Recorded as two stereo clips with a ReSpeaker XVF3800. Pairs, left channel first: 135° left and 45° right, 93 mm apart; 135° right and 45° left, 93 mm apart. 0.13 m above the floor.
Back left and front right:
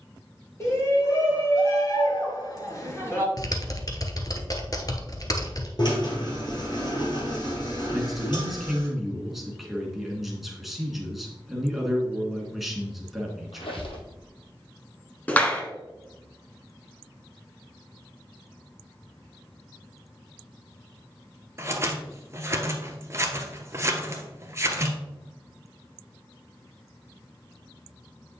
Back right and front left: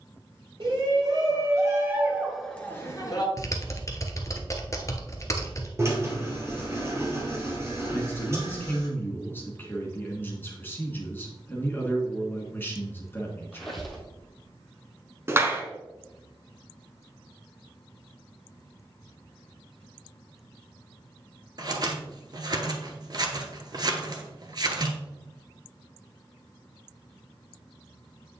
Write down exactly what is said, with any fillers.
Next to these came the mules that carried the engines for sieges and the other warlike machines of that nature.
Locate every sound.
0.6 s a shout: 80° left, 3 m; by 3.3 s 165° right, 1.8 m
3.4 s typing on a keyboard: 175° left, 1.0 m
5.8 s a drill: 105° left, 1.8 m
7.9 s a man speaking: 130° right, 1.6 m
13.5 s a squeak: 135° left, 1.6 m
15.3 s a clap: 80° left, 1.0 m
21.6 s scissors: 10° left, 1.1 m